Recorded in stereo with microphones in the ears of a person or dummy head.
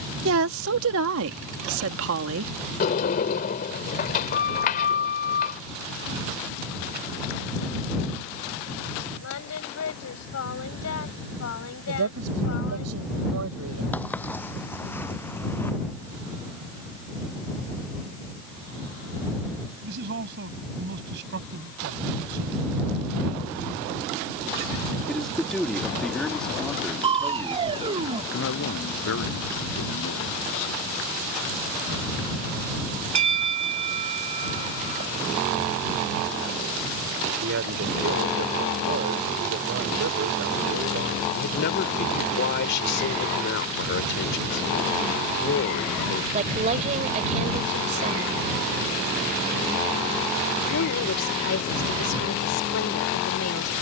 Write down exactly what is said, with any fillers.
Yes, so did I, said Polly. London Bridge is falling down, falling down. The difference between fiction and poetry. This is also the most destructive of fiction. It is the duty of the earnest author to tell you and I want very much. He hasn't been able to He's never figured why she singled him out for her attentions. Glory. Like lighting a candle to the sun. No language suffices to describe the splendor of the male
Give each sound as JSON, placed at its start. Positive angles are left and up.
{"t": 0.2, "sound": "a woman speaking", "side_deg": -75}
{"t": 2.8, "sound": "a sliding door", "side_deg": 45}
{"t": 9.2, "sound": "singing", "side_deg": 85}
{"t": 11.9, "sound": "a woman speaking", "side_deg": -80}
{"t": 13.9, "sound": "footsteps", "side_deg": 10}
{"t": 19.8, "sound": "a man speaking", "side_deg": -60}
{"t": 25.1, "sound": "a man speaking", "side_deg": 0}
{"t": 27.0, "sound": "crushing", "side_deg": -30}
{"t": 28.3, "sound": "a man speaking", "side_deg": 75}
{"t": 33.1, "sound": "a bell", "side_deg": -35}
{"t": 37.2, "sound": "a man speaking", "side_deg": -60}
{"t": 41.4, "sound": "a man speaking", "side_deg": 60}
{"t": 46.3, "sound": "a woman speaking", "side_deg": -40}
{"t": 50.7, "sound": "a woman speaking", "side_deg": 85}